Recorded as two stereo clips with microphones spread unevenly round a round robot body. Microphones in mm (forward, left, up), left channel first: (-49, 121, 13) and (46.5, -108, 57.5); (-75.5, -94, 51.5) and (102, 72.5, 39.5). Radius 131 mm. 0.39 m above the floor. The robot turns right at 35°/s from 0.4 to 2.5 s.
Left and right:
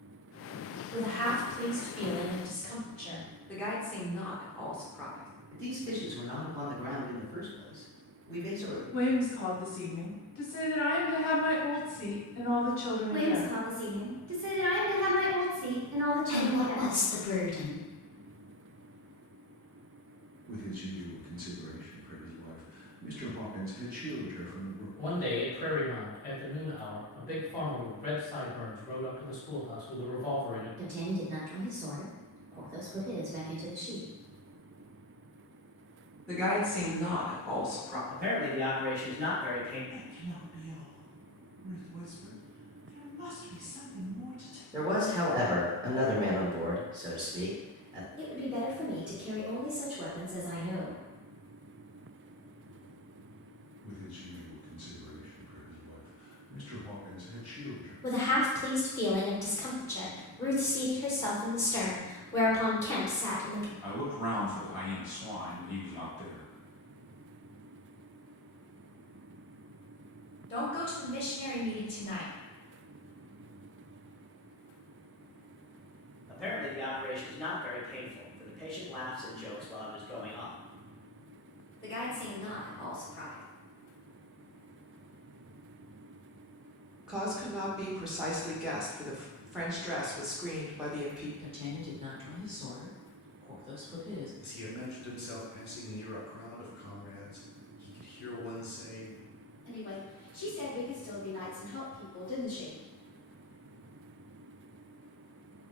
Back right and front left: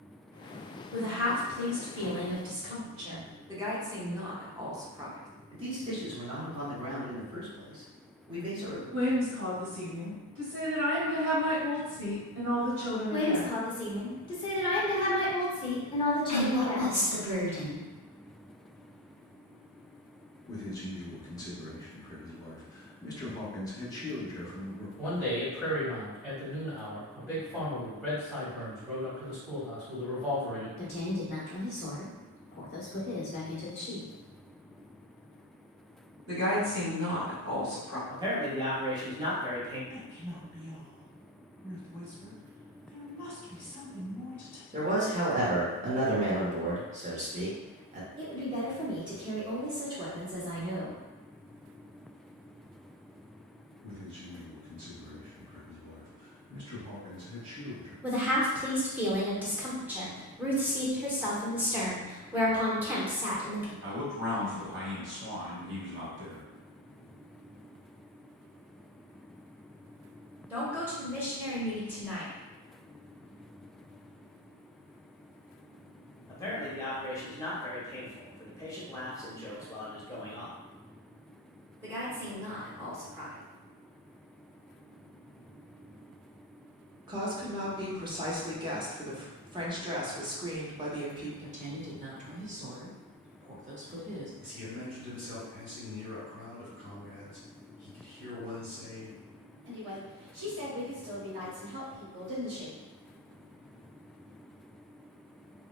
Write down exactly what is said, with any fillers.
with a half-pleased feeling of discomfiture. The guide seemed not at all surprised. These fishes were not upon the ground in the first place. We base our... Williams called this evening to say that I am to have my old seat and all the children Williams again. called this evening to say that I am to have my old seat and all the children again. And what's the burden? With his usual consideration for his wife, Mister Hawkins had shielded her from the work. One day at Prairie Run, at the noon hour, a big farmer with red sideburns rode up to the schoolhouse with a revolver in it. The tin did not draw his sword. Porthos put his back into the sheath. The guide seemed not at all surprised. Apparently the operation is not very painful. That cannot be all, Ruth whispered. There must be something more to take. There was, however, another man on board, so to speak. Uh, it would be better for me to carry only such weapons as I know. With his usual consideration for his wife, Mister Hawkins had shielded her. With a half-pleased feeling of discomfiture, Ruth seated herself in the stern, whereupon Kemp sat in the... I looked round for the hyena swine, but he was not there. Don't go to the missionary meeting tonight. Apparently the operation is not very painful, for the patient laughs and jokes while it is going on. The guide seemed not at all surprised. Cause could not be precisely guessed, for the French dress was screened by the impediment. D'Artagnan did not draw his sword. Porthos put his. As he imagined himself passing near a crowd of comrades, he could hear one say, "Anyway, she said we could still be knights and help people, didn't she?"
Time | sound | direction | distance
0.9 | a woman speaking | 30° left | 1.9 m
3.5 | a woman speaking | 75° left | 0.8 m
5.5 | a man speaking | 15° left | 1.5 m
8.9 | a woman speaking | 70° left | 1.9 m
13.1 | a woman speaking | 75° right | 1.0 m
16.3 | a woman speaking | 110° left | 1.3 m
20.5 | a man speaking | 75° right | 0.8 m
25.0 | a man speaking | 120° left | 1.2 m
30.8 | a woman speaking | 105° right | 1.0 m
36.3 | a woman speaking | 40° left | 1.9 m
38.1 | a man speaking | 15° right | 1.3 m
39.9 | a woman speaking | 55° right | 1.6 m
44.7 | a man speaking | 10° left | 1.0 m
48.2 | a woman speaking | 40° left | 0.9 m
53.8 | a man speaking | 35° left | 1.7 m
58.0 | a woman speaking | 105° left | 0.8 m
63.8 | a man speaking | 25° left | 1.8 m
70.5 | a woman speaking | 115° left | 0.9 m
76.3 | a man speaking | 165° left | 0.9 m
81.8 | a woman speaking | 100° left | 1.0 m
87.1 | a woman speaking | 45° left | 0.8 m
91.4 | a woman speaking | straight ahead | 1.1 m
94.4 | a man speaking | 75° left | 2.0 m
99.7 | a woman speaking | 70° left | 1.8 m